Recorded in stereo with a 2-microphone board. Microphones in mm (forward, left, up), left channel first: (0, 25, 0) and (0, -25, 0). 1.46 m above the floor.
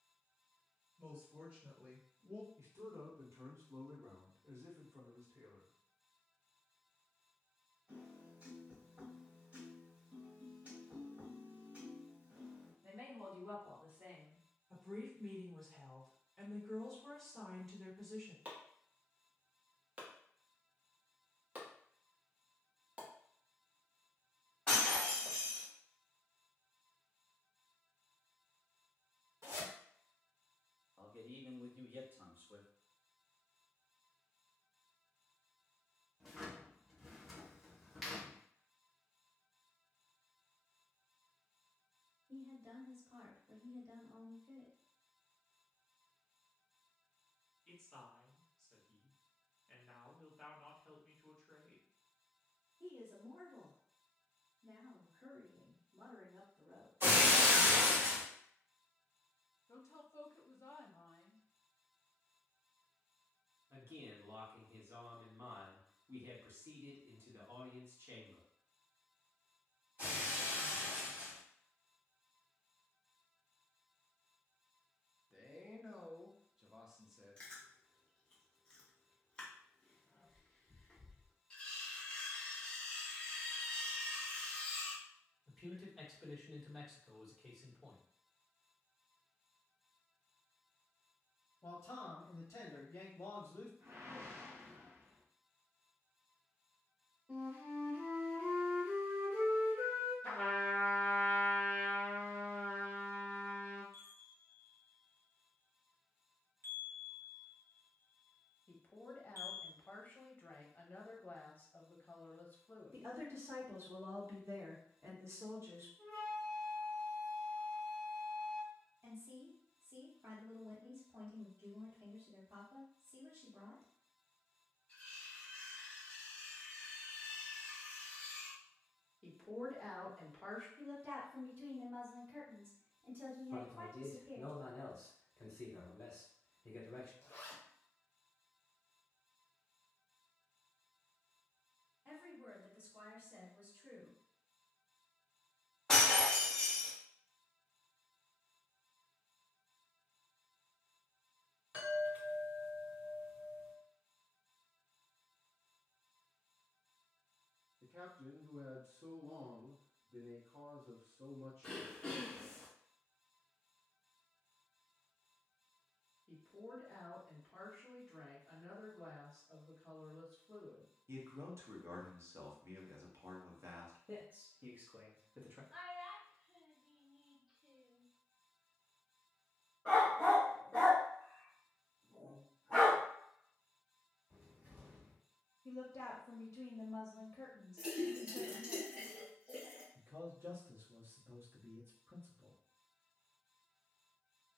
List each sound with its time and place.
1.0 s a woman speaking: 60° right (ahead or behind), 1.1 m; by 2.5 s 5° left (ahead or behind), 0.8 m
2.6 s a man speaking: 70° right (ahead or behind), 0.9 m
7.9 s a piano: 30° right (ahead or behind), 1.5 m
12.8 s a woman speaking: 35° right (ahead or behind), 1.1 m
14.7 s a woman speaking: 5° left (ahead or behind), 1.2 m
18.4 s chopping: 30° right (ahead or behind), 0.7 m
24.7 s breaking glass: 20° left (ahead or behind), 1.3 m
29.4 s a zipper: 60° right (ahead or behind), 1.0 m
31.0 s a man speaking: 40° right (ahead or behind), 0.8 m
36.2 s a drawer: centre (ahead or behind), 0.7 m
38.0 s a clap: 5° left (ahead or behind), 0.8 m
42.3 s a woman speaking: 80° right, 0.9 m
47.7 s a man speaking: 5° left (ahead or behind), 1.0 m
52.8 s a woman speaking: 75° right (ahead or behind), 0.7 m
57.0 s breaking glass: 45° right (ahead or behind), 1.3 m
59.7 s a woman speaking: 75° left (ahead or behind), 0.5 m
63.7 s a man speaking: 55° right (ahead or behind), 0.9 m
70.0 s breaking glass: 35° right (ahead or behind), 1.5 m
75.3 s a man speaking: 5° right (ahead or behind), 0.6 m
77.4 s chewing: 20° left (ahead or behind), 0.8 m
81.5 s cutlery clinking: 20° left (ahead or behind), 0.6 m
85.5 s a man speaking: 5° right (ahead or behind), 1.1 m
91.6 s a man speaking: 65° left (ahead or behind), 0.6 m
93.8 s a whoosh: 70° right (ahead or behind), 0.5 m
97.3 s a flute: 35° right (ahead or behind), 1.2 m
100.2 s a trumpet: 25° left (ahead or behind), 1.1 m
103.9 s a chime: 55° right (ahead or behind), 0.6 m
108.7 s a woman speaking: 40° left (ahead or behind), 0.7 m
112.9 s a woman speaking: 65° right (ahead or behind), 0.9 m
116.0 s a flute: 10° left (ahead or behind), 1.3 m
119.0 s a woman speaking: 65° right (ahead or behind), 1.1 m
124.9 s cutlery clinking: 25° left (ahead or behind), 1.2 m
129.2 s a woman speaking: 5° left (ahead or behind), 1.1 m
130.8 s a woman speaking: 45° right (ahead or behind), 1.0 m
133.5 s a man speaking: 60° left (ahead or behind), 0.6 m
137.2 s a zipper: 50° left (ahead or behind), 0.6 m
142.1 s a woman speaking: 35° right (ahead or behind), 1.5 m
145.9 s breaking glass: 10° left (ahead or behind), 0.9 m
151.7 s a chime: 30° right (ahead or behind), 1.9 m
157.8 s a man speaking: 65° right (ahead or behind), 0.6 m
161.6 s throat clearing: 15° left (ahead or behind), 0.6 m
166.3 s a woman speaking: centre (ahead or behind), 1.0 m
171.1 s a man speaking: 60° right (ahead or behind), 0.7 m
174.1 s a man speaking: 35° right (ahead or behind), 0.8 m
175.7 s a child speaking: 10° right (ahead or behind), 0.6 m
179.8 s a dog barking: 20° left (ahead or behind), 1.6 m
184.3 s a cupboard door: 35° right (ahead or behind), 1.4 m
185.7 s a woman speaking: 70° left (ahead or behind), 0.5 m
187.8 s a splash: 20° right (ahead or behind), 0.9 m
189.9 s a man speaking: 55° right (ahead or behind), 0.7 m